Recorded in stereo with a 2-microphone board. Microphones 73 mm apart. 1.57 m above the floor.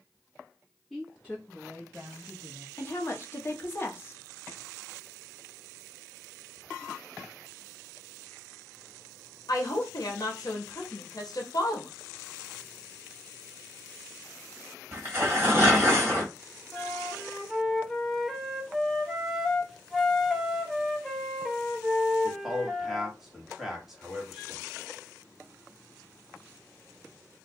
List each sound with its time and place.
0.9 s a woman speaking: 5° left (ahead or behind), 1.4 m
2.8 s a woman speaking: 35° left (ahead or behind), 0.9 m
9.5 s a woman speaking: 55° left (ahead or behind), 0.8 m
14.9 s tearing paper: 30° right (ahead or behind), 1.8 m
16.7 s a flute: 5° left (ahead or behind), 0.6 m
22.2 s a man speaking: 5° right (ahead or behind), 1.3 m